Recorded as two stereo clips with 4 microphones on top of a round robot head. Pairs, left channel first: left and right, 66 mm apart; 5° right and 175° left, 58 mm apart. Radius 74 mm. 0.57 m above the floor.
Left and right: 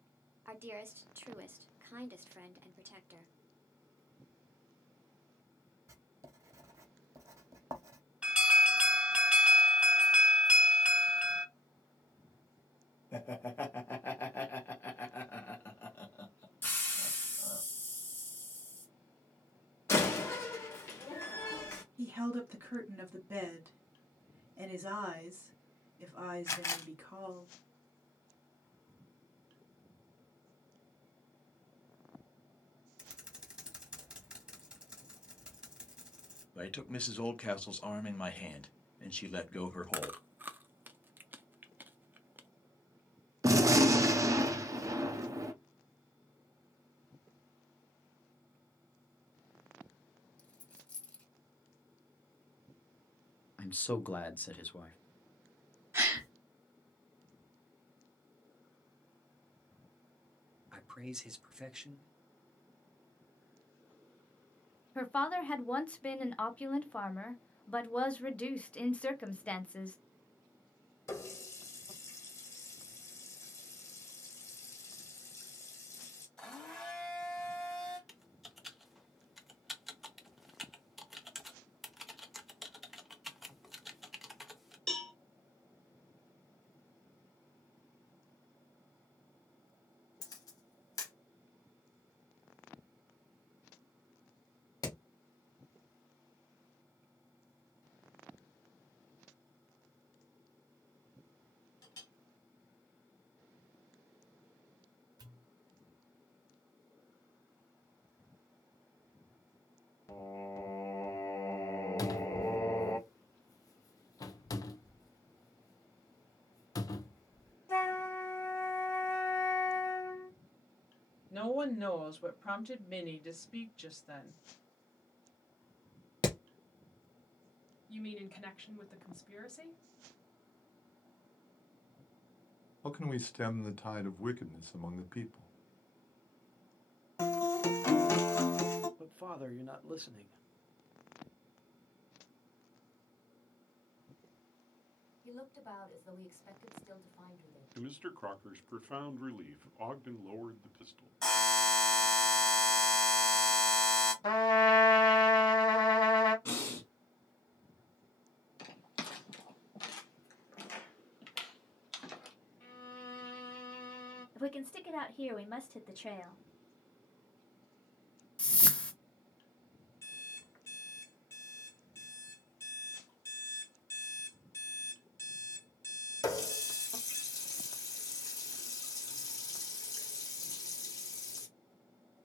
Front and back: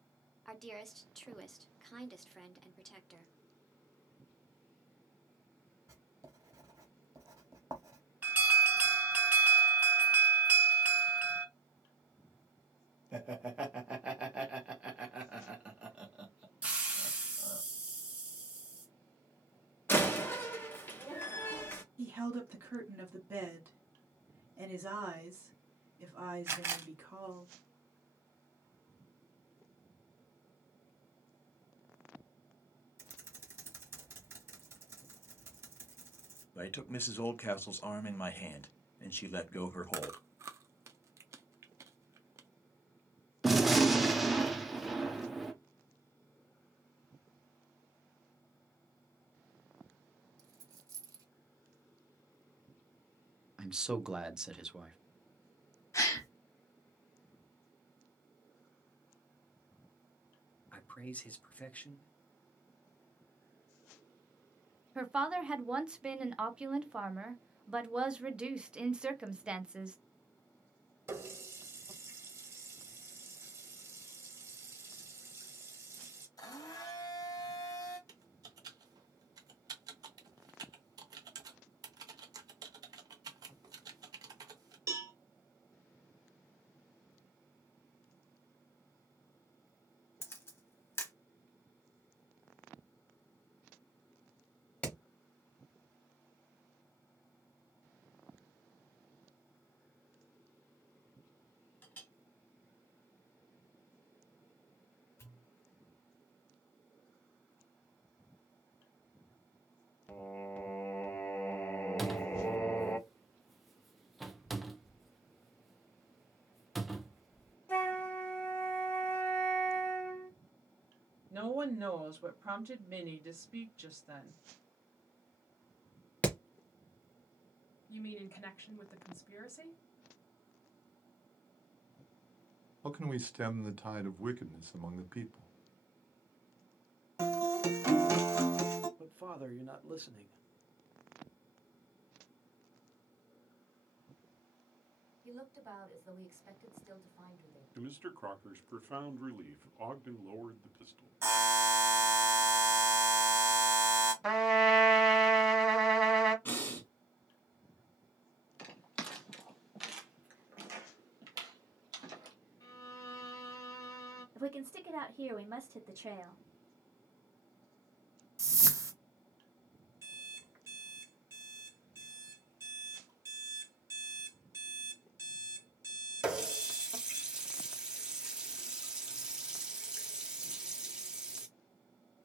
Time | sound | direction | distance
0.5 | a woman speaking | 85° right | 0.9 m
5.9 | writing | 130° right | 0.5 m
8.2 | an alarm | 155° right | 2 m
13.1 | laughter | 115° left | 1.0 m
16.6 | a hiss | 125° left | 1.4 m
19.9 | a door slam | 45° left | 1.3 m
22.0 | a woman speaking | 135° right | 1.2 m
26.5 | a camera shutter | 135° left | 0.6 m
33.0 | typing on a keyboard | 165° right | 1.7 m
36.5 | a man speaking | 25° left | 0.8 m
39.9 | chewing | 150° right | 0.6 m
43.4 | a gunshot | 95° right | 0.7 m
50.4 | a dropped coin | 160° left | 1.4 m
53.6 | a man speaking | 115° left | 0.8 m
55.9 | a gasp | 35° right | 1.0 m
60.7 | a man speaking | 20° right | 0.7 m
65.0 | a woman speaking | 130° left | 0.8 m
71.1 | a running tap | 135° left | 1.7 m
76.4 | a blender | 10° left | 1.2 m
78.1 | typing on a keyboard | straight behind | 0.8 m
84.9 | a cowbell | 170° left | 1.5 m
90.2 | a camera shutter | 45° left | 0.8 m
94.8 | hammering | 65° left | 1.4 m
101.8 | a clink | 55° left | 1.6 m
105.2 | a pop | 55° right | 0.7 m
110.1 | singing | 55° left | 0.9 m
112.0 | a cupboard door | 85° left | 0.6 m
117.7 | a flute | 50° left | 1.2 m
121.3 | a woman speaking | 160° left | 1.2 m
126.2 | hammering | 65° left | 0.6 m
127.9 | a woman speaking | 15° left | 1.5 m
132.8 | a man speaking | 135° left | 0.8 m
137.2 | a guitar | 140° left | 1.7 m
139.0 | a man speaking | 145° right | 0.7 m
145.2 | a woman speaking | 130° left | 2.0 m
147.8 | a man speaking | 150° right | 0.8 m
151.2 | a buzzer | 165° left | 1.7 m
154.2 | a trumpet | 95° left | 0.9 m
156.4 | breathing | 40° left | 2.0 m
158.6 | footsteps | 60° left | 1.2 m
162.6 | a violin | 20° left | 0.8 m
164.3 | a woman speaking | 155° left | 1.0 m
168.4 | a whoosh | 160° left | 0.8 m
170.0 | an alarm clock | 140° left | 1.3 m
176.2 | a running tap | 105° left | 1.1 m